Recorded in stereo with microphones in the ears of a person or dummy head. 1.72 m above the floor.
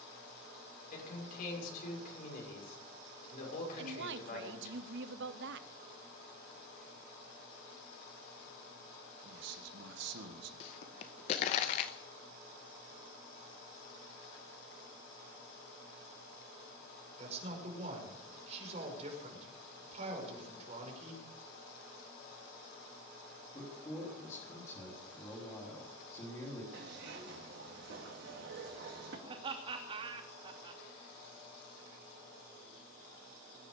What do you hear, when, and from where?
0.9 s a man speaking: 50° left (ahead or behind), 7 m
3.8 s a woman speaking: 75° right (ahead or behind), 1.1 m
9.2 s a man speaking: 70° right (ahead or behind), 1.8 m
10.6 s a pop: 35° left (ahead or behind), 0.9 m
17.2 s a man speaking: 40° right (ahead or behind), 5.5 m
23.5 s a man speaking: 15° left (ahead or behind), 4 m
26.7 s a zipper: 60° right (ahead or behind), 2.5 m
29.3 s laughter: 35° right (ahead or behind), 3 m